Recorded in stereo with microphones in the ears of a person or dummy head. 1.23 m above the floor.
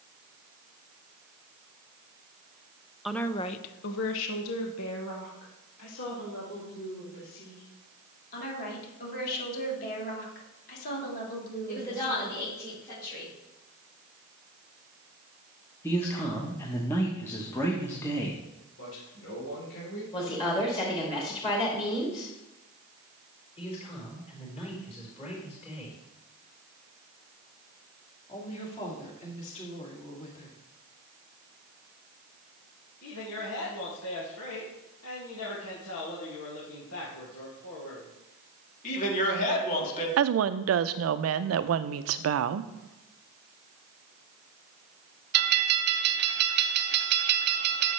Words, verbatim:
On our right, over a shoulder of bare rock, I saw the level blue of the sea. On our right, over a shoulder of bare rock, I saw the level blue of the sea. It was the dawn of the eighteenth century. He has come, and the night is as bright as day. But no one can weep. Was the other sending a message by that means? He has come, and the night is as bright as day. Only her father and Mister Lorry were with her. Even your head won't stay up straight, and you never can tell whether you are looking backwards or forward. Even your head won't stay... As one does know men that one meets about.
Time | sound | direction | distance
3.0 | a woman speaking | 5° right (ahead or behind) | 0.5 m
8.3 | a woman speaking | 45° left (ahead or behind) | 3 m
11.7 | a woman speaking | 20° left (ahead or behind) | 4.5 m
15.8 | a man speaking | 10° left (ahead or behind) | 1.0 m
18.8 | a man speaking | 75° left (ahead or behind) | 3.5 m
20.1 | a woman speaking | 20° left (ahead or behind) | 3.5 m
23.6 | a man speaking | 25° left (ahead or behind) | 4 m
28.3 | a woman speaking | 30° left (ahead or behind) | 2.5 m
33.0 | a man speaking | 80° left | 2 m
38.8 | a man speaking | 40° left (ahead or behind) | 3 m
40.2 | a woman speaking | 85° right | 0.5 m
45.3 | a bell | 60° right (ahead or behind) | 0.6 m